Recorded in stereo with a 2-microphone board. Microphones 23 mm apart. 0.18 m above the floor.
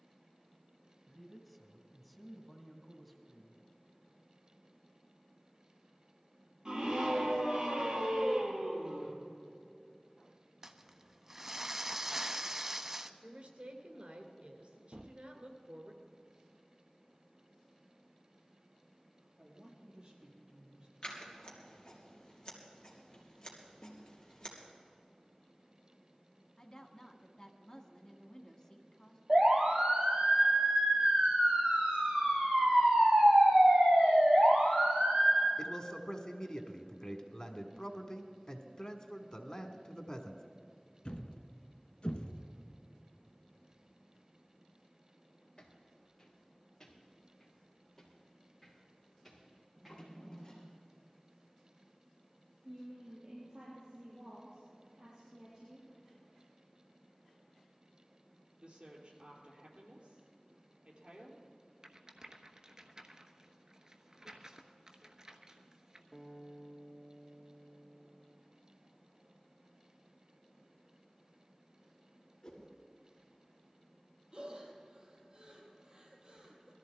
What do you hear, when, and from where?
1.1 s a man speaking: 5° left (ahead or behind), 1.6 m
6.7 s a scream: 30° right (ahead or behind), 4.5 m
10.6 s crumpling: 15° right (ahead or behind), 0.6 m
13.2 s a woman speaking: 55° right (ahead or behind), 2 m
14.9 s a gunshot: 45° right (ahead or behind), 0.7 m
19.4 s a man speaking: 35° right (ahead or behind), 5 m
21.0 s scissors: 40° left (ahead or behind), 3 m
23.8 s a snare drum: 80° left, 1.6 m
26.6 s a woman speaking: 35° left (ahead or behind), 1.6 m
29.3 s a siren: 40° right (ahead or behind), 4.5 m; by 35.5 s 50° right (ahead or behind), 11 m
35.6 s a man speaking: 35° left (ahead or behind), 1.3 m
41.0 s a thud: 50° left (ahead or behind), 1.0 m
45.6 s footsteps: 45° left (ahead or behind), 3.5 m; by 50.0 s 5° left (ahead or behind), 7 m
49.8 s a drawer: 35° left (ahead or behind), 4 m
52.6 s a woman speaking: 30° right (ahead or behind), 5.5 m
58.6 s a woman speaking: 50° right (ahead or behind), 4 m
61.8 s a rattle: 30° right (ahead or behind), 1.0 m
66.1 s a guitar: 10° right (ahead or behind), 1.8 m
72.4 s a whoosh: 40° left (ahead or behind), 3 m
74.3 s breathing: 35° right (ahead or behind), 3 m